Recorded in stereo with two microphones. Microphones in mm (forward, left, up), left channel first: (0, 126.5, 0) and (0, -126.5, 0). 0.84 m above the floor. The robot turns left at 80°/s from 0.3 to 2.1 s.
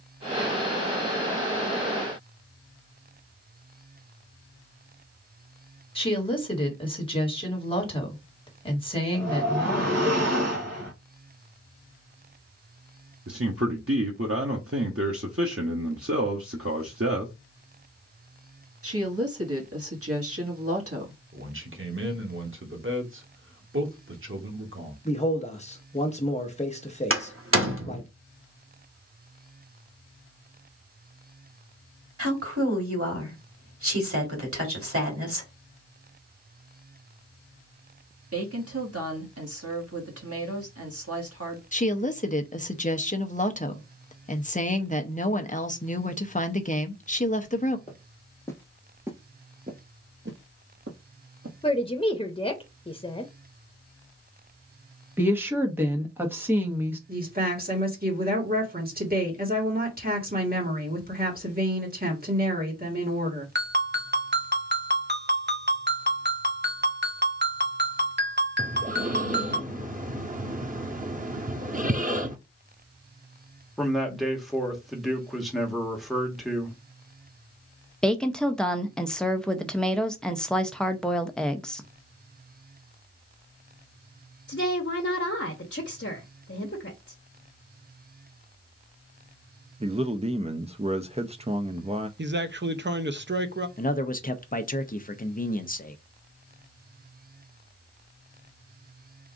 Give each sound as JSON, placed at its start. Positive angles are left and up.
{"t": 6.0, "sound": "a woman speaking", "side_deg": 20, "distance_m": 1.7}
{"t": 9.1, "sound": "a whoosh", "side_deg": -65, "distance_m": 1.5}
{"t": 13.3, "sound": "a man speaking", "side_deg": -55, "distance_m": 0.8}
{"t": 18.8, "sound": "a woman speaking", "side_deg": -55, "distance_m": 1.6}
{"t": 21.3, "sound": "a man speaking", "side_deg": -50, "distance_m": 1.3}
{"t": 25.1, "sound": "a man speaking", "side_deg": 25, "distance_m": 1.1}
{"t": 27.1, "sound": "a door slam", "side_deg": -50, "distance_m": 1.0}
{"t": 32.2, "sound": "a woman speaking", "side_deg": -55, "distance_m": 2.0}
{"t": 38.3, "sound": "a woman speaking", "side_deg": -60, "distance_m": 1.7}
{"t": 41.7, "sound": "a woman speaking", "side_deg": 30, "distance_m": 0.7}
{"t": 47.9, "sound": "footsteps", "side_deg": 25, "distance_m": 1.1}
{"t": 51.6, "sound": "a woman speaking", "side_deg": 20, "distance_m": 0.6}
{"t": 55.2, "sound": "a woman speaking", "side_deg": -10, "distance_m": 1.0}
{"t": 57.1, "sound": "a woman speaking", "side_deg": -35, "distance_m": 1.3}
{"t": 63.5, "sound": "a ringtone", "side_deg": -40, "distance_m": 0.9}
{"t": 68.6, "sound": "breathing", "side_deg": -30, "distance_m": 0.6}
{"t": 73.8, "sound": "a man speaking", "side_deg": 0, "distance_m": 1.3}
{"t": 78.0, "sound": "a woman speaking", "side_deg": 5, "distance_m": 0.5}
{"t": 84.5, "sound": "a woman speaking", "side_deg": 45, "distance_m": 1.0}
{"t": 89.8, "sound": "a man speaking", "side_deg": -25, "distance_m": 0.5}
{"t": 92.2, "sound": "a man speaking", "side_deg": -40, "distance_m": 0.6}
{"t": 93.8, "sound": "a man speaking", "side_deg": 30, "distance_m": 0.6}